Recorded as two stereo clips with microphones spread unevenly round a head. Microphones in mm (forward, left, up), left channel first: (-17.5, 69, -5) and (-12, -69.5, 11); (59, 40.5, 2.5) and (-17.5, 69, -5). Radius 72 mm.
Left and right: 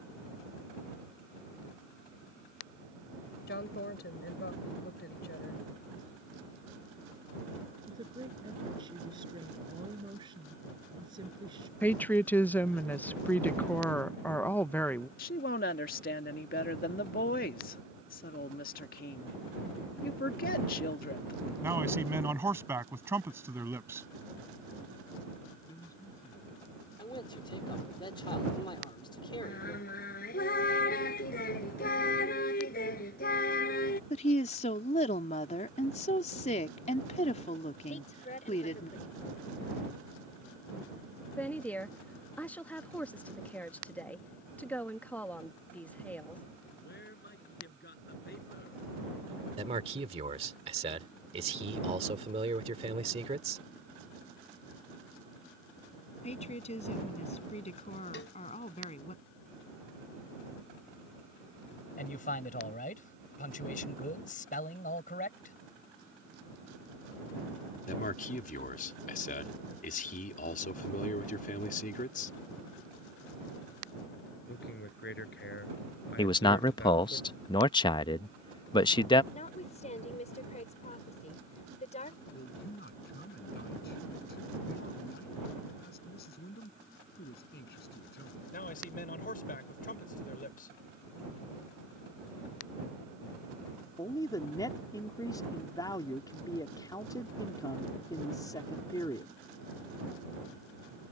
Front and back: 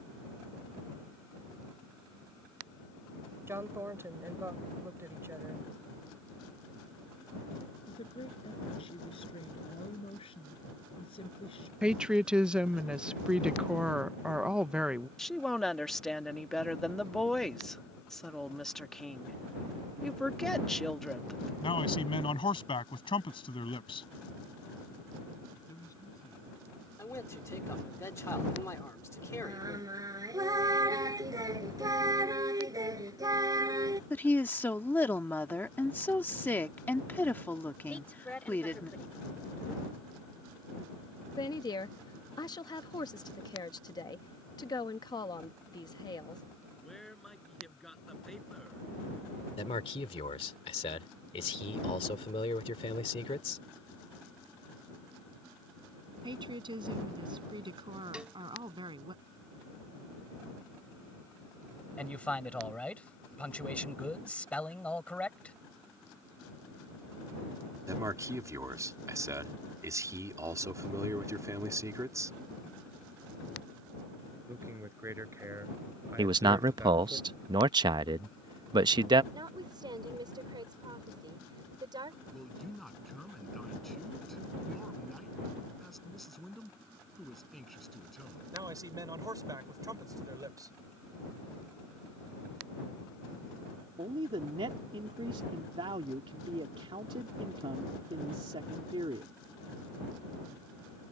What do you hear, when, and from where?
3.5 s a woman speaking: 100° left
7.9 s a woman speaking: 25° right
11.8 s a woman speaking: 125° left
15.2 s a woman speaking: 65° left
21.6 s a man speaking: 15° right
25.6 s a man speaking: 20° left
27.0 s a man speaking: 35° left
29.4 s singing: 115° left
34.1 s a woman speaking: 45° left
37.9 s a woman speaking: 50° left
41.4 s a woman speaking: 15° left
46.8 s a man speaking: 65° left
49.6 s a man speaking: 35° right
56.2 s a woman speaking: 135° left
58.1 s a cowbell: 80° left
62.0 s a man speaking: 50° left
67.9 s a man speaking: 115° left
74.5 s a man speaking: 105° left
76.2 s a man speaking: 145° left
79.3 s a woman speaking: 135° left
82.3 s a man speaking: 65° left
88.5 s a man speaking: 120° left
94.0 s a man speaking: 155° left